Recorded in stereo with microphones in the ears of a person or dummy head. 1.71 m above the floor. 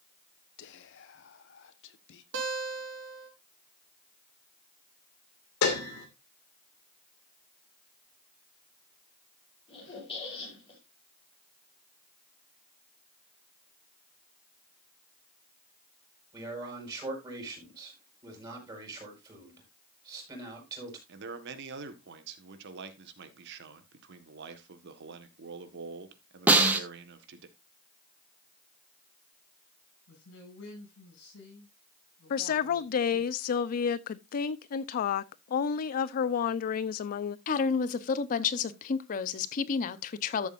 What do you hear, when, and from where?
0.6 s whispering: 70° left (ahead or behind), 1.4 m
2.3 s a guitar: 65° right (ahead or behind), 5 m
5.6 s a piano: 70° left (ahead or behind), 2 m
9.7 s a squeak: 35° left (ahead or behind), 6 m
16.3 s a man speaking: 25° right (ahead or behind), 5.5 m
21.1 s a man speaking: 70° right (ahead or behind), 1.6 m
26.5 s a snare drum: 10° right (ahead or behind), 1.2 m
30.1 s a man speaking: 75° left (ahead or behind), 7.5 m
32.3 s a woman speaking: 55° left (ahead or behind), 0.7 m
37.5 s a woman speaking: 50° left (ahead or behind), 0.9 m